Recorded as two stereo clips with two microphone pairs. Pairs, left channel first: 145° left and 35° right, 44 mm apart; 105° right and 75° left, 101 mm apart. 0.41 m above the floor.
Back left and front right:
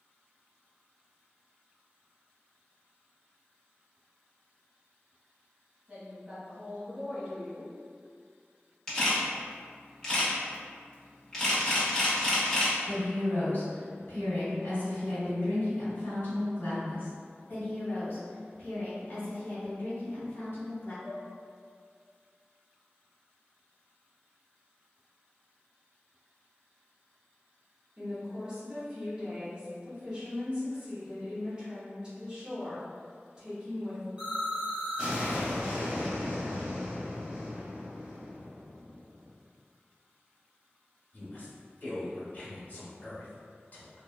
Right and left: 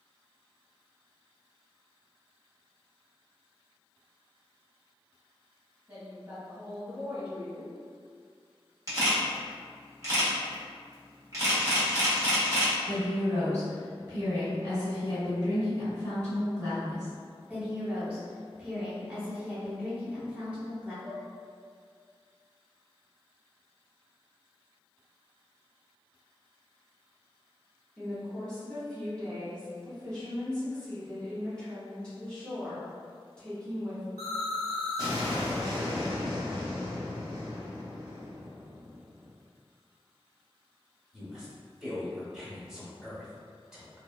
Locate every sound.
5.9 s a woman speaking: 5° left, 1.2 m
8.9 s a camera shutter: 80° left, 1.1 m
12.9 s a woman speaking: 120° left, 1.4 m
17.5 s a woman speaking: 150° left, 1.5 m
21.1 s dishes clattering: 85° left, 1.6 m
28.0 s a woman speaking: 35° right, 1.3 m
34.2 s an explosion: 30° left, 1.2 m
41.1 s a woman speaking: 155° left, 1.0 m